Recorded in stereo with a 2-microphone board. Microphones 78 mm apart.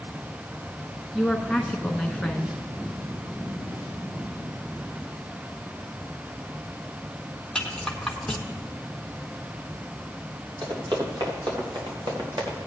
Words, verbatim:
You are practical, my friend.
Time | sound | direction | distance
1.1 | a woman speaking | 5° left (ahead or behind) | 1.0 m
7.5 | a rattle | 10° left (ahead or behind) | 1.1 m
10.6 | running footsteps | 80° right | 4.5 m